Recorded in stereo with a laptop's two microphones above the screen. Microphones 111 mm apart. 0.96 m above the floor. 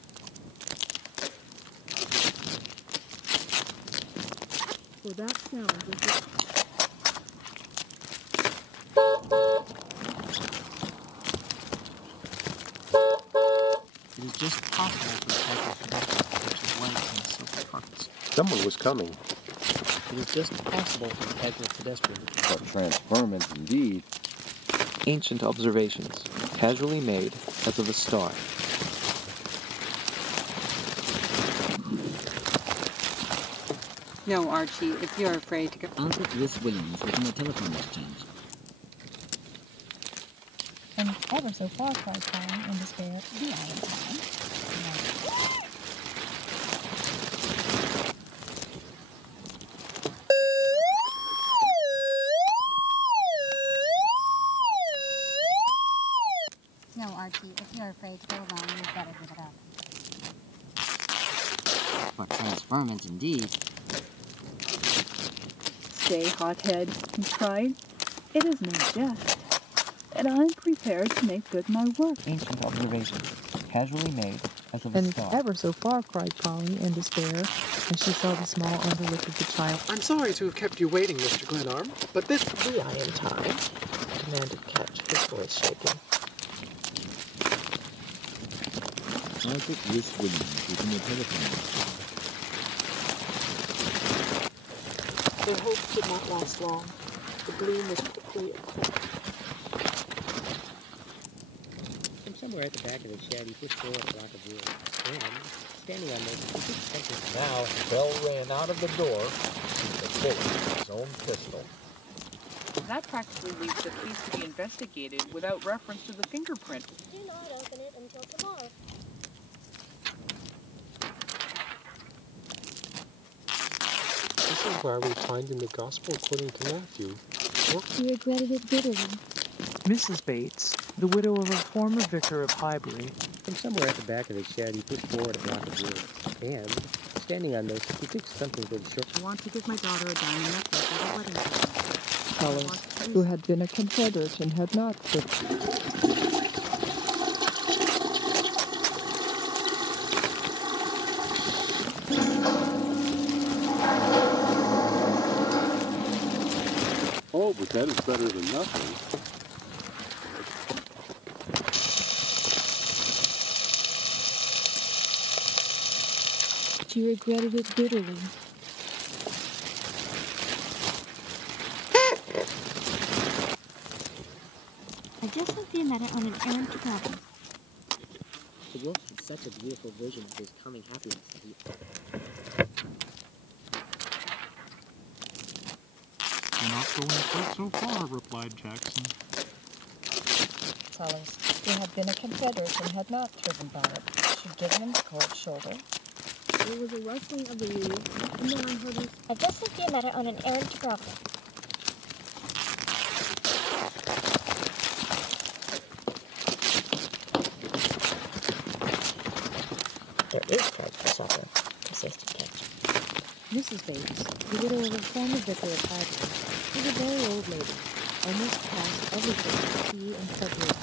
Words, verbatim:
For that sound was just it is just possible for the type of production which is linked in the silver carpets. Someone was coming. It is just possible for the type of pedestrian. But transferment indeed. Ancient observations, casually made as of a star. No, Archie, if you're afraid to go... Answer to this Williams written a telephone exchange. And ever so far, cried Tom in despair. Be out of time. No, Archie, if you're afraid to go alone, you'd better give it up. For transferment, indeed. Stay, hothead, he cried. It is no jest, and I'm prepared to make good my work. Ancient observations, casually made as of a and star. And it's ever so far, cried Polly in despair, as she saw the small underlip of the child. I'm sorry to have kept you waiting, Mister Glenarm, but this... Be I in time? Demanded Ketch, his voice shaking. Arthur Chris Williams within a telephone exchange. Their hope did not last long. The gloom was quickly eclipsed. From somewhere at the back of the shed, he pushed forward a block of wood, and, standing on this, he took a pencil... Now, Bell ran out of the door and received a bullet from his own pistol. That practically leaves the case to be investigated without reference to the fingerprint. Do not open it until tomorrow. This is where we find in the Gospel according to Matthew. Or he regretted it bitterly. Missus Bates, the widow of a former vicar of Highbury. From somewhere at the back of the shed, he pushed forward a block of wood, and, standing on this, he fixed something very short. I want to give my daughter a diamond necklace as a wedding present. Tullis, who had been a Confederate and had not for... Oh, but that is better than nothing. She regretted it bitterly. I've just sent Fiametta on an errand to Robin. The wolf had such a beautiful vision of his coming happiness that he... We're not going quite so far, replied Jackson. Tullis, who had been a Confederate and had not turbaned Bonnet, should give him the cold shoulder. There was a rustling of the leaves, and then I heard her... I've just sent Fiametta on an errand to Grosvenor. There is trout for supper, persisted Ketch. Missus Bates, the widow of a former vicar of Highbury, was a very old lady, almost past everything but tea and pleasure of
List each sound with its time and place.
5.0 s a woman speaking: 15° right (ahead or behind); by 6.3 s 20° right (ahead or behind)
6.4 s breaking glass: 60° right (ahead or behind)
9.0 s a car horn: 35° right (ahead or behind)
14.2 s a man speaking: 45° left (ahead or behind)
18.4 s a man speaking: 45° left (ahead or behind)
20.1 s a man speaking: 50° right (ahead or behind)
22.5 s a man speaking: 75° left (ahead or behind)
25.1 s a man speaking: 50° right (ahead or behind)
31.7 s a drawer: 55° right (ahead or behind)
34.3 s a woman speaking: centre (ahead or behind)
36.0 s a man speaking: 60° right (ahead or behind)
41.0 s a woman speaking: 70° right (ahead or behind)
43.3 s a woman speaking: 85° right
45.2 s a baby crying: 60° left (ahead or behind)
50.3 s a siren: 30° right (ahead or behind); by 56.5 s 50° right (ahead or behind)
57.0 s a woman speaking: 30° left (ahead or behind)
62.2 s a man speaking: 55° right (ahead or behind)
65.9 s a woman speaking: 10° right (ahead or behind)
72.3 s a man speaking: 85° left
74.9 s a woman speaking: 40° right (ahead or behind)
79.9 s a man speaking: 5° right (ahead or behind)
82.5 s a woman speaking: 50° right (ahead or behind)
89.4 s a man speaking: 70° left (ahead or behind)
95.5 s a woman speaking: 60° left (ahead or behind)
102.3 s a man speaking: 85° left
107.3 s a man speaking: 60° left (ahead or behind)
112.8 s a woman speaking: 15° left (ahead or behind)
117.0 s a woman speaking: 65° left (ahead or behind)
118.8 s keys jangling: 75° left (ahead or behind)
124.5 s a man speaking: 50° right (ahead or behind)
127.9 s a woman speaking: 55° left (ahead or behind)
129.8 s a woman speaking: 25° left (ahead or behind)
133.5 s a man speaking: 35° right (ahead or behind)
139.1 s a woman speaking: 35° left (ahead or behind)
142.3 s a woman speaking: 50° left (ahead or behind)
145.4 s a toilet flushing: 45° right (ahead or behind)
152.1 s a sliding door: 35° left (ahead or behind)
157.3 s a man speaking: 65° right (ahead or behind)
161.7 s frying: 65° left (ahead or behind)
166.9 s a woman speaking: 65° right (ahead or behind)
171.9 s a drill: 10° left (ahead or behind)
175.2 s a woman speaking: 75° left (ahead or behind)
178.7 s a man speaking: 55° left (ahead or behind)
181.7 s a drawer: 20° right (ahead or behind)
186.6 s a man speaking: centre (ahead or behind)
190.9 s a woman speaking: 65° right (ahead or behind)
196.6 s a woman speaking: 50° left (ahead or behind)
199.3 s a woman speaking: 55° left (ahead or behind)
206.1 s footsteps: 30° left (ahead or behind); by 209.8 s 30° right (ahead or behind)
210.3 s a woman speaking: 70° left (ahead or behind)
213.5 s a woman speaking: 40° right (ahead or behind)